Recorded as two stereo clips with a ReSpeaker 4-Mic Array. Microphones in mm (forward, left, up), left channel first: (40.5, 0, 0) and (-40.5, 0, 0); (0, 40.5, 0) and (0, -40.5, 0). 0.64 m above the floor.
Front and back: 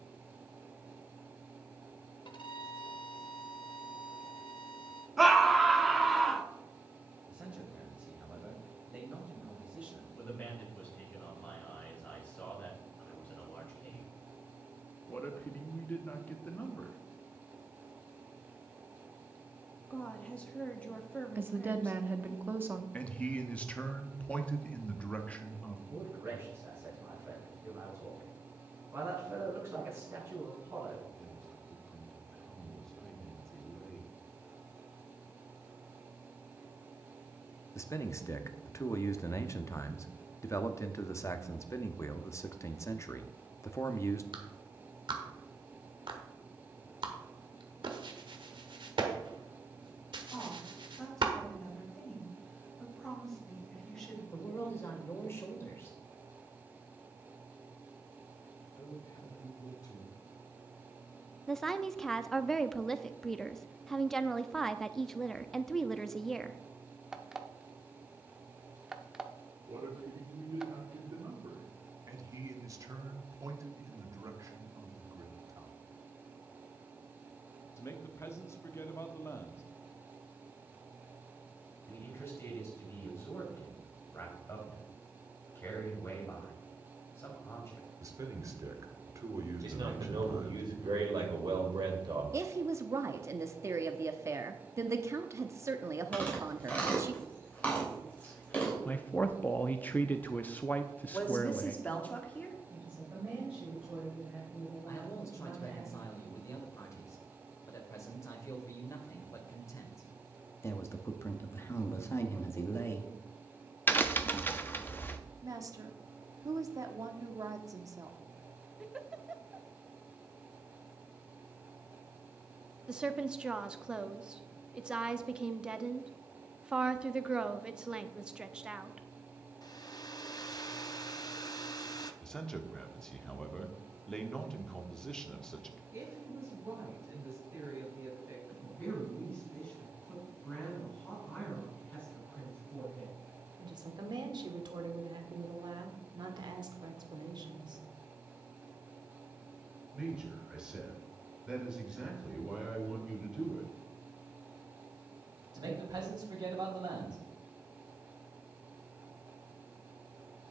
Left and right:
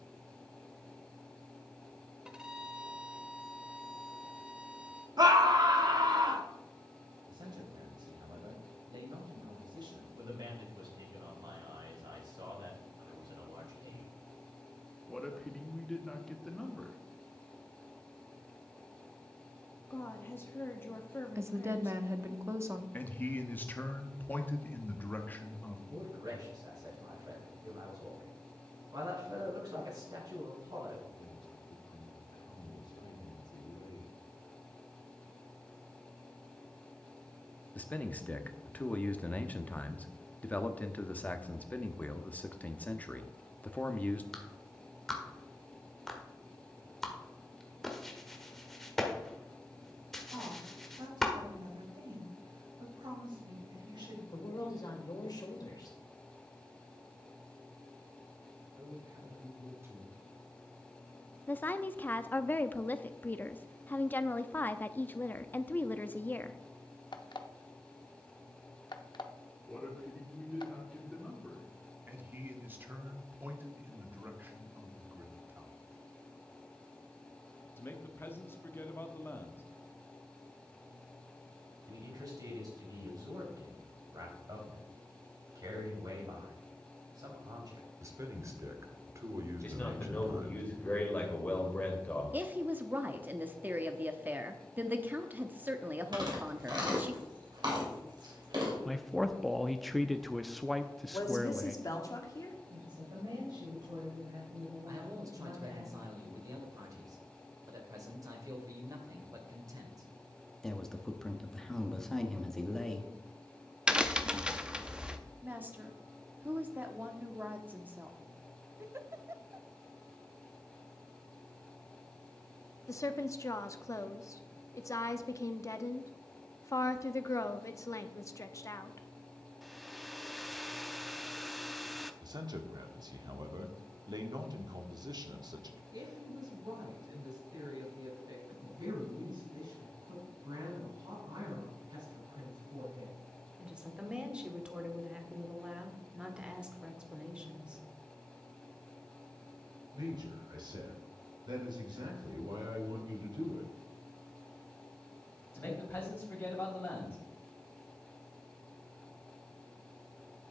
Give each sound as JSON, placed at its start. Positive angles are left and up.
{"t": 2.2, "sound": "a violin", "azimuth_deg": -10, "distance_m": 0.9}
{"t": 5.2, "sound": "a scream", "azimuth_deg": -90, "distance_m": 0.9}
{"t": 7.3, "sound": "a man speaking", "azimuth_deg": -105, "distance_m": 3.0}
{"t": 10.2, "sound": "a man speaking", "azimuth_deg": -70, "distance_m": 4.5}
{"t": 15.1, "sound": "a man speaking", "azimuth_deg": 15, "distance_m": 1.2}
{"t": 19.9, "sound": "a woman speaking", "azimuth_deg": 60, "distance_m": 1.1}
{"t": 21.4, "sound": "a woman speaking", "azimuth_deg": -125, "distance_m": 0.9}
{"t": 22.9, "sound": "a man speaking", "azimuth_deg": 55, "distance_m": 1.0}
{"t": 25.9, "sound": "a man speaking", "azimuth_deg": -120, "distance_m": 6.0}
{"t": 31.2, "sound": "a man speaking", "azimuth_deg": 80, "distance_m": 1.6}
{"t": 37.8, "sound": "a man speaking", "azimuth_deg": 30, "distance_m": 0.8}
{"t": 44.3, "sound": "a clap", "azimuth_deg": 175, "distance_m": 1.4}
{"t": 50.3, "sound": "a woman speaking", "azimuth_deg": -85, "distance_m": 4.5}
{"t": 54.3, "sound": "a man speaking", "azimuth_deg": 55, "distance_m": 2.5}
{"t": 58.8, "sound": "a man speaking", "azimuth_deg": -35, "distance_m": 2.5}
{"t": 61.5, "sound": "a woman speaking", "azimuth_deg": 80, "distance_m": 0.5}
{"t": 67.1, "sound": "an alarm clock", "azimuth_deg": 100, "distance_m": 0.8}
{"t": 69.7, "sound": "a man speaking", "azimuth_deg": 175, "distance_m": 1.6}
{"t": 72.1, "sound": "a man speaking", "azimuth_deg": -150, "distance_m": 1.4}
{"t": 77.8, "sound": "a man speaking", "azimuth_deg": 40, "distance_m": 1.1}
{"t": 81.9, "sound": "a man speaking", "azimuth_deg": -55, "distance_m": 4.5}
{"t": 88.0, "sound": "a man speaking", "azimuth_deg": -135, "distance_m": 1.7}
{"t": 89.6, "sound": "a man speaking", "azimuth_deg": 160, "distance_m": 2.5}
{"t": 92.3, "sound": "a woman speaking", "azimuth_deg": -145, "distance_m": 0.8}
{"t": 96.1, "sound": "chewing", "azimuth_deg": -70, "distance_m": 3.0}
{"t": 98.8, "sound": "a man speaking", "azimuth_deg": 0, "distance_m": 0.5}
{"t": 101.1, "sound": "a woman speaking", "azimuth_deg": 65, "distance_m": 1.7}
{"t": 102.7, "sound": "a woman speaking", "azimuth_deg": -115, "distance_m": 3.0}
{"t": 104.9, "sound": "a man speaking", "azimuth_deg": -50, "distance_m": 2.0}
{"t": 110.6, "sound": "a man speaking", "azimuth_deg": 10, "distance_m": 1.1}
{"t": 113.9, "sound": "a crack", "azimuth_deg": -25, "distance_m": 0.7}
{"t": 115.4, "sound": "a woman speaking", "azimuth_deg": -150, "distance_m": 1.1}
{"t": 118.8, "sound": "a giggle", "azimuth_deg": -105, "distance_m": 0.5}
{"t": 122.9, "sound": "a woman speaking", "azimuth_deg": 110, "distance_m": 0.7}
{"t": 129.6, "sound": "a hair dryer", "azimuth_deg": 0, "distance_m": 0.6}
{"t": 132.2, "sound": "a man speaking", "azimuth_deg": -80, "distance_m": 1.2}
{"t": 135.9, "sound": "a woman speaking", "azimuth_deg": -125, "distance_m": 3.5}
{"t": 138.5, "sound": "a woman speaking", "azimuth_deg": -70, "distance_m": 6.0}
{"t": 143.6, "sound": "a woman speaking", "azimuth_deg": -165, "distance_m": 1.5}
{"t": 149.9, "sound": "a man speaking", "azimuth_deg": -100, "distance_m": 2.5}
{"t": 155.5, "sound": "a man speaking", "azimuth_deg": 155, "distance_m": 3.5}